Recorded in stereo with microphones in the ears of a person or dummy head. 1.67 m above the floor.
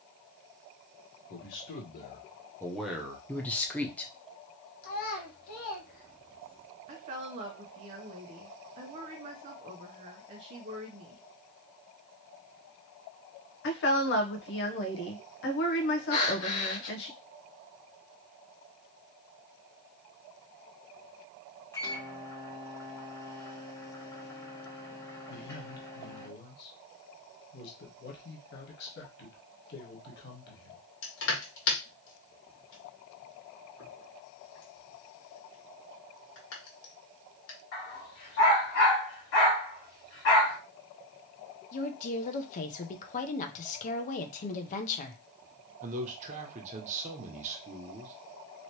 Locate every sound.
1.3 s a man speaking: 65° left (ahead or behind), 1.2 m; by 3.2 s 20° right (ahead or behind), 1.0 m
3.3 s a man speaking: 5° left (ahead or behind), 0.8 m
4.8 s a child speaking: 45° left (ahead or behind), 1.5 m
6.9 s a woman speaking: 30° right (ahead or behind), 0.7 m
13.6 s a woman speaking: 50° left (ahead or behind), 0.8 m
16.1 s breathing: 40° left (ahead or behind), 1.4 m
21.7 s a microwave: 15° left (ahead or behind), 1.0 m
25.3 s a man speaking: 55° left (ahead or behind), 1.6 m
31.0 s crushing: 60° left (ahead or behind), 1.5 m
37.7 s a dog barking: 50° left (ahead or behind), 2 m
41.7 s a woman speaking: 35° left (ahead or behind), 0.7 m
45.8 s a man speaking: 40° right (ahead or behind), 1.0 m